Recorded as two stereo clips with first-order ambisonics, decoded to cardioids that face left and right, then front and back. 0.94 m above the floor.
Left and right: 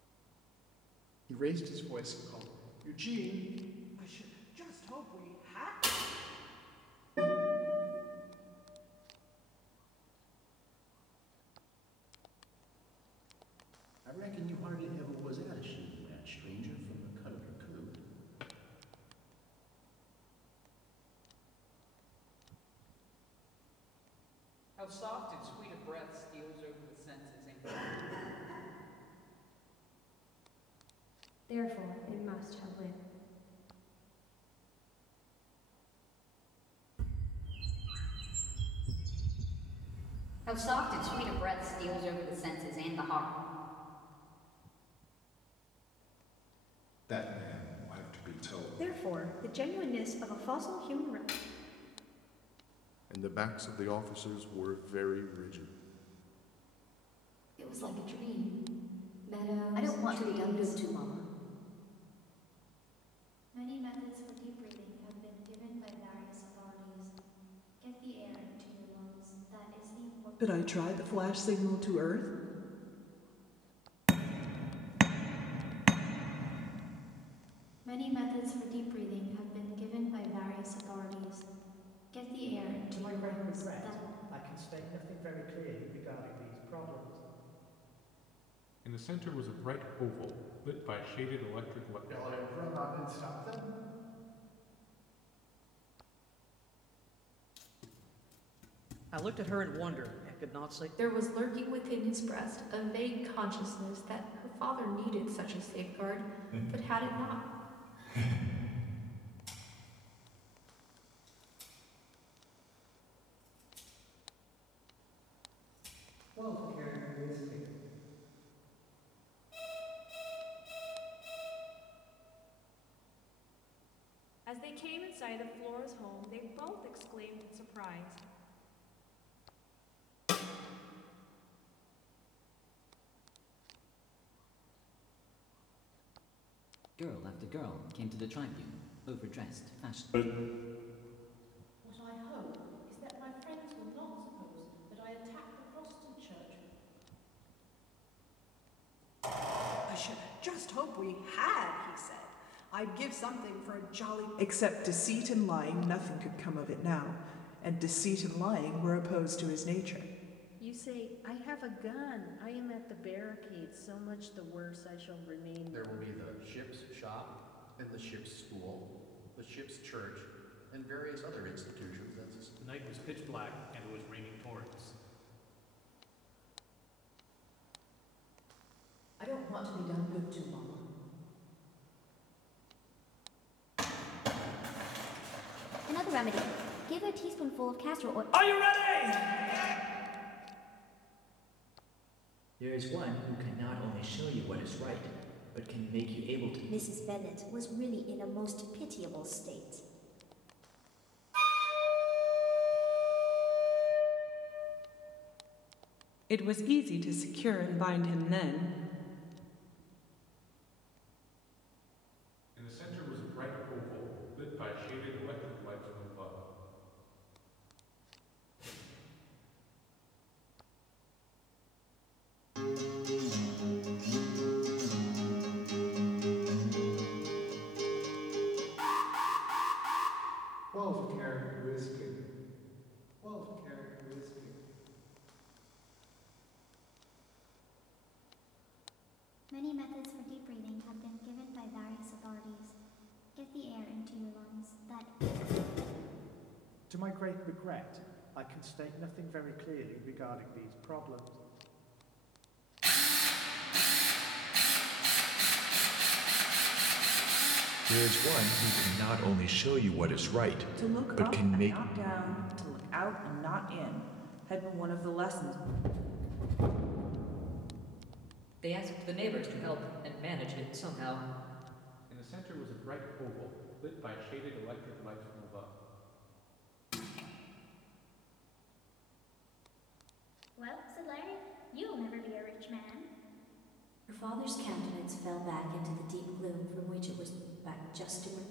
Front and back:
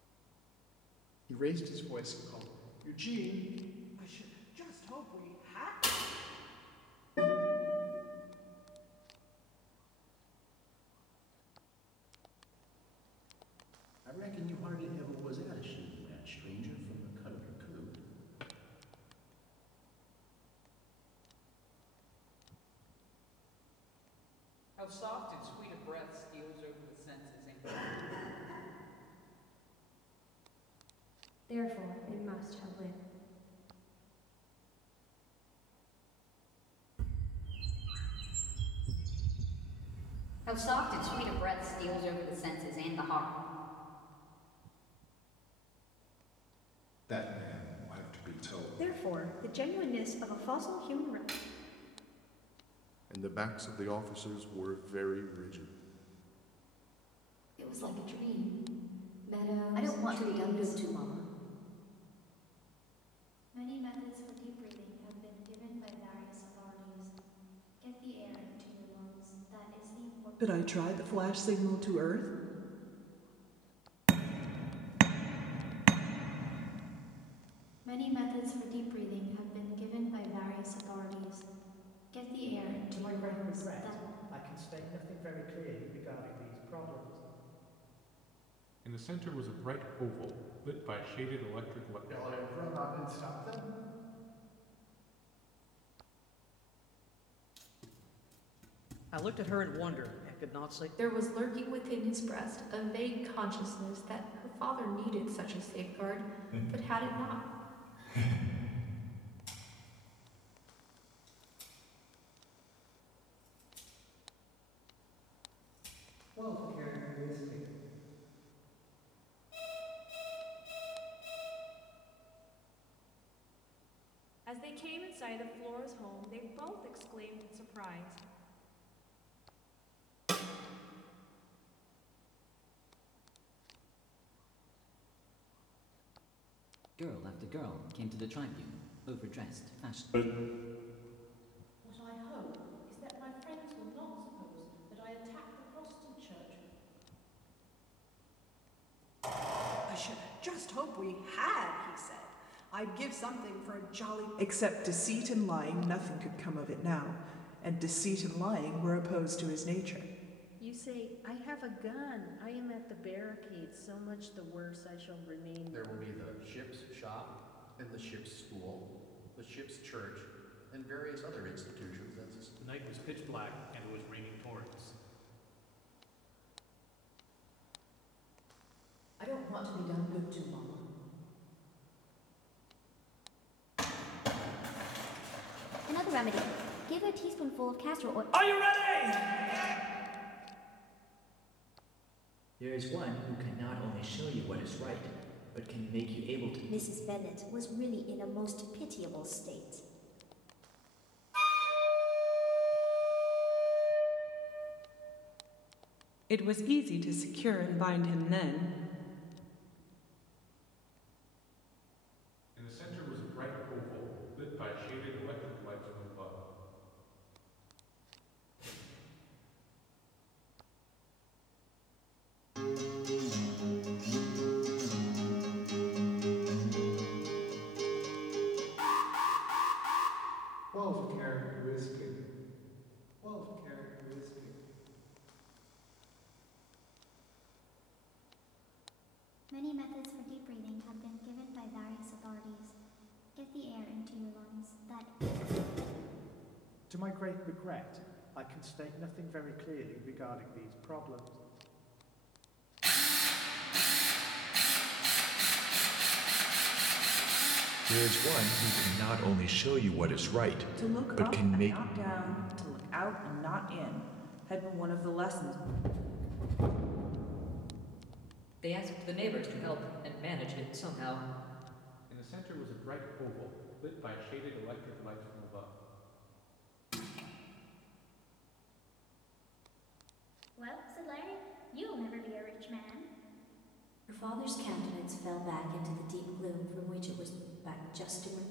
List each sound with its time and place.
1.3 s a man speaking: 35° right, 0.7 m; by 3.5 s 45° right, 2 m
4.0 s a woman speaking: 15° right, 0.8 m
5.8 s a pop: 45° right, 2 m
7.2 s a guitar: 35° right, 4.5 m
14.1 s a man speaking: 70° right, 1.7 m
18.4 s a drawer: 45° left, 0.7 m
24.8 s a woman speaking: 25° right, 2.5 m
27.6 s a cough: 35° right, 4 m
31.5 s a woman speaking: 70° left, 1.3 m
37.0 s a bird: 130° right, 1.1 m
40.5 s a woman speaking: 15° right, 2.5 m
47.1 s a man speaking: 55° left, 1.1 m
48.8 s a woman speaking: 10° left, 1.2 m
51.3 s cutlery clinking: 90° left, 0.7 m
53.1 s a man speaking: 90° left, 0.6 m
57.6 s a woman speaking: 30° right, 2.5 m
59.8 s a woman speaking: 45° left, 1.5 m
63.5 s a woman speaking: 60° right, 4 m
70.4 s a woman speaking: 145° left, 0.6 m
74.1 s hammering: 150° right, 0.7 m
77.8 s a woman speaking: 5° left, 2.5 m
82.9 s a man speaking: 80° right, 3 m
88.8 s a man speaking: 110° left, 0.9 m
92.1 s a man speaking: 75° right, 4.5 m
97.6 s tape being pulled: 90° left, 1.1 m
99.1 s a man speaking: 25° right, 0.5 m
101.0 s a woman speaking: 105° right, 1.3 m
106.5 s laughter: 55° right, 3 m
109.5 s scissors: 20° right, 3.5 m
116.4 s a man speaking: 60° right, 4.5 m
119.5 s an alarm clock: 5° left, 4 m
124.5 s a woman speaking: 75° left, 0.9 m
130.3 s a snare drum: 100° left, 0.9 m
137.0 s a man speaking: 75° left, 0.5 m
140.1 s hammering: 55° left, 0.8 m
141.8 s a woman speaking: 85° right, 4 m
146.7 s a squeak: 110° right, 2.5 m
149.9 s a woman speaking: 85° left, 1.0 m
154.4 s a woman speaking: 80° left, 0.5 m
160.6 s a woman speaking: 50° left, 0.6 m
165.7 s a man speaking: 105° right, 1.6 m
172.6 s a man speaking: 15° left, 1.4 m
179.2 s a woman speaking: 10° right, 3 m
183.8 s crumpling: 55° right, 1.9 m
185.9 s a woman speaking: 25° left, 0.6 m
188.3 s a shout: 100° left, 0.8 m
192.6 s a man speaking: 110° right, 1.1 m
196.7 s a woman speaking: 40° right, 1.0 m
201.3 s a flute: 90° right, 2.5 m
206.3 s a woman speaking: 40° left, 0.6 m
212.6 s a man speaking: 60° right, 4 m
218.6 s a whoosh: straight ahead, 3 m
222.6 s a guitar: 100° right, 1.7 m
228.8 s an alarm: 10° right, 1.3 m
230.7 s a man speaking: 20° right, 4.5 m
233.2 s a man speaking: straight ahead, 4.5 m
239.5 s a woman speaking: 30° left, 0.8 m
245.2 s crumpling: 95° left, 1.5 m
246.9 s a man speaking: 85° right, 0.8 m
252.8 s a drill: 105° right, 2.5 m
257.9 s a man speaking: 130° right, 0.6 m
260.8 s a woman speaking: 85° right, 0.9 m
265.6 s breathing: 90° right, 1.5 m
268.6 s a man speaking: 45° right, 1.6 m
272.1 s a man speaking: 20° right, 1.0 m
276.9 s crushing: 55° left, 1.7 m
280.6 s a woman speaking: 75° left, 1.3 m
284.1 s a woman speaking: 50° right, 2.5 m